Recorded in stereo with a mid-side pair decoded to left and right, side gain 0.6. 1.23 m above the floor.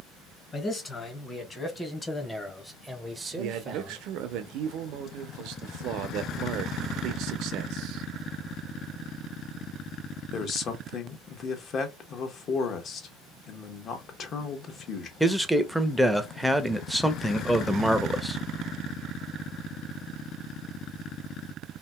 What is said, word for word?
By this time, we had drifted into the Narrows, and we soon found... The admixture of an evil motive was the flaw that marred complete success. There is something of the effect of a forest in the nocturnal diffusion. His escape from death had in it something of the marvelous.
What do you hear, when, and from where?
0.5 s a man speaking: 30° left, 1.7 m; by 4.4 s 80° right, 0.8 m
3.4 s a man speaking: 70° right, 0.6 m
10.3 s a man speaking: 45° left, 1.0 m
15.2 s a man speaking: straight ahead, 0.6 m